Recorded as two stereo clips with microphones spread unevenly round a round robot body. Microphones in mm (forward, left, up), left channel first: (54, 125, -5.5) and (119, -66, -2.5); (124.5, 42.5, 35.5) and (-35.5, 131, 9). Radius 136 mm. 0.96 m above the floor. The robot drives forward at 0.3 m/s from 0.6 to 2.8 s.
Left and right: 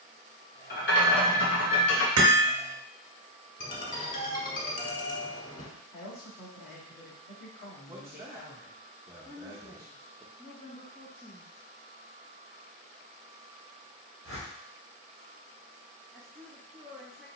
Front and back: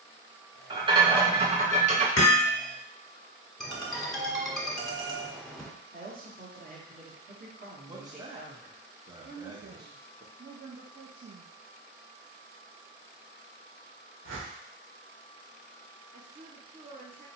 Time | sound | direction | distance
0.7 | a rattle | 90° left | 1.3 m
2.2 | hammering | 75° right | 0.9 m
3.6 | a ringtone | 60° left | 1.5 m
5.9 | a man speaking | 120° left | 2.5 m
7.9 | a man speaking | 150° right | 0.8 m
9.2 | a woman speaking | 165° right | 0.6 m
14.2 | a whoosh | 155° left | 1.4 m
16.1 | a woman speaking | 160° right | 0.9 m